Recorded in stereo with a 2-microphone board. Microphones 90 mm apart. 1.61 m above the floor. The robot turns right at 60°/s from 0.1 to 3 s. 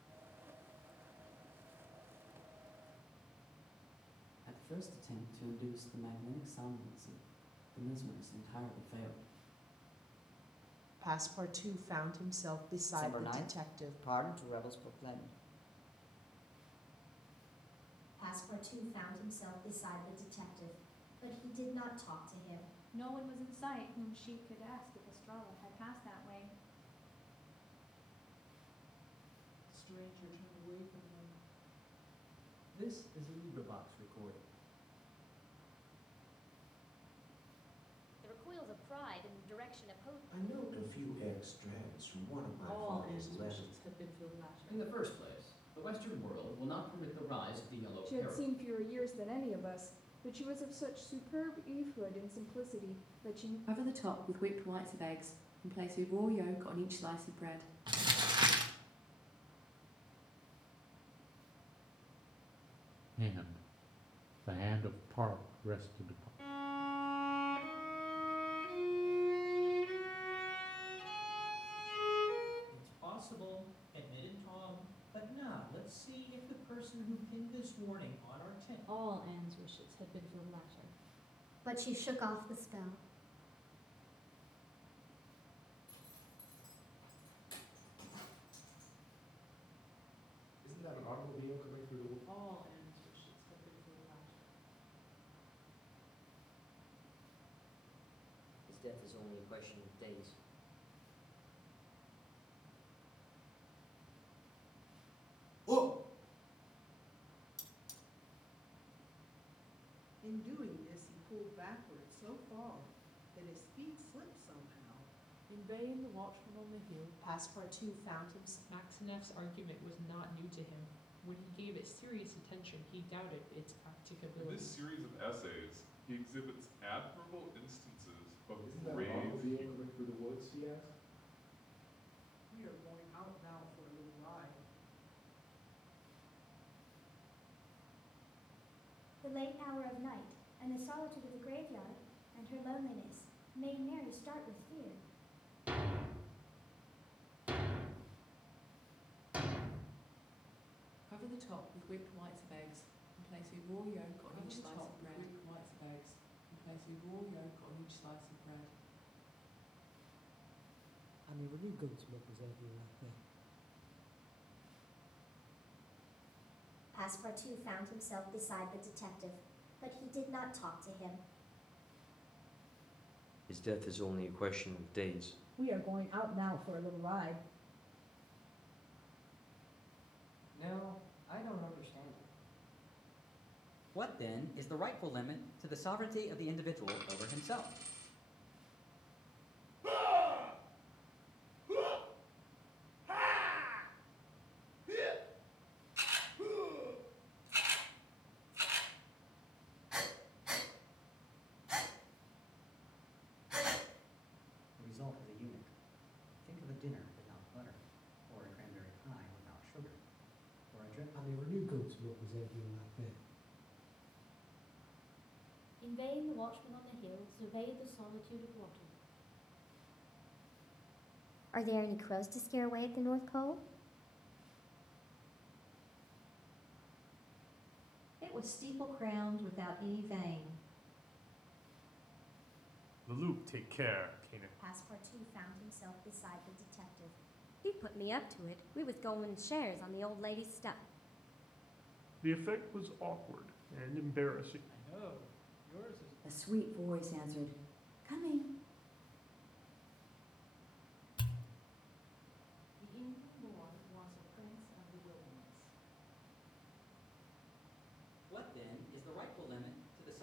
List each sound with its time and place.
4.5 s a man speaking: 50° left (ahead or behind), 4 m
11.0 s a woman speaking: 40° right (ahead or behind), 1.1 m
12.9 s a man speaking: 85° left, 1.0 m
18.2 s a woman speaking: 75° left (ahead or behind), 5.5 m
22.9 s a woman speaking: 10° left (ahead or behind), 2.0 m
29.7 s a woman speaking: 55° left (ahead or behind), 3 m
32.7 s a man speaking: 45° right (ahead or behind), 1.9 m
38.2 s a woman speaking: 5° left (ahead or behind), 1.3 m
40.3 s a woman speaking: 55° left (ahead or behind), 4.5 m
42.7 s a woman speaking: 5° left (ahead or behind), 3.5 m
44.7 s a man speaking: 55° left (ahead or behind), 3 m
48.0 s a woman speaking: 5° left (ahead or behind), 0.8 m
53.7 s a woman speaking: 25° right (ahead or behind), 1.8 m
57.9 s crumpling: 55° right (ahead or behind), 1.2 m
63.2 s a man speaking: 35° right (ahead or behind), 0.5 m
66.4 s a violin: 10° left (ahead or behind), 1.7 m
72.7 s a man speaking: 80° left, 5 m
78.9 s a woman speaking: 65° right (ahead or behind), 0.8 m
81.7 s a woman speaking: 30° right (ahead or behind), 1.2 m
85.9 s a zipper: 65° left (ahead or behind), 6.5 m
90.6 s a man speaking: 80° left, 3.5 m
92.3 s a woman speaking: 25° left (ahead or behind), 2.5 m
98.7 s a man speaking: 50° left (ahead or behind), 1.8 m
105.7 s a shout: 40° left (ahead or behind), 2.5 m
107.6 s cutlery clinking: 40° left (ahead or behind), 1.2 m
110.2 s a woman speaking: 15° right (ahead or behind), 1.9 m
115.5 s a woman speaking: 45° right (ahead or behind), 0.7 m
117.2 s a woman speaking: 60° left (ahead or behind), 2 m
118.7 s a woman speaking: 80° left, 1.4 m
124.4 s a man speaking: 10° left (ahead or behind), 2.5 m
128.7 s a man speaking: 65° left (ahead or behind), 2 m
132.5 s a woman speaking: 30° left (ahead or behind), 3.5 m
139.2 s a woman speaking: 25° left (ahead or behind), 2.5 m
145.7 s a thud: 15° right (ahead or behind), 1.2 m
151.1 s a woman speaking: centre (ahead or behind), 2.5 m
154.3 s a woman speaking: 85° left, 4 m
161.3 s a man speaking: 75° right (ahead or behind), 0.8 m
166.9 s a woman speaking: 30° left (ahead or behind), 3.5 m
173.5 s a man speaking: 10° left (ahead or behind), 0.8 m
175.6 s a woman speaking: 70° right (ahead or behind), 0.7 m
180.5 s a man speaking: 70° left (ahead or behind), 2.5 m
183.9 s a man speaking: 35° left (ahead or behind), 1.1 m
186.9 s a dropped coin: 35° right (ahead or behind), 2 m
189.8 s a scream: 25° right (ahead or behind), 2.0 m
196.0 s a camera shutter: 30° right (ahead or behind), 2.5 m
199.9 s breathing: 5° right (ahead or behind), 4.5 m
204.8 s a man speaking: centre (ahead or behind), 2.5 m
211.1 s a man speaking: 30° left (ahead or behind), 3 m
215.8 s a woman speaking: 75° left (ahead or behind), 1.4 m
221.5 s a woman speaking: 40° left (ahead or behind), 0.6 m
228.2 s a woman speaking: 30° right (ahead or behind), 1.4 m
233.1 s a man speaking: 35° right (ahead or behind), 0.7 m
234.6 s a woman speaking: 20° right (ahead or behind), 1.4 m
237.6 s a woman speaking: 30° left (ahead or behind), 0.6 m
242.2 s a man speaking: 20° right (ahead or behind), 1.0 m
244.7 s a man speaking: 15° left (ahead or behind), 1.4 m
246.2 s a woman speaking: 25° right (ahead or behind), 1.9 m
251.2 s a pop: 60° left (ahead or behind), 0.5 m
252.8 s a woman speaking: 75° left (ahead or behind), 6 m
258.3 s a man speaking: 75° left (ahead or behind), 4.5 m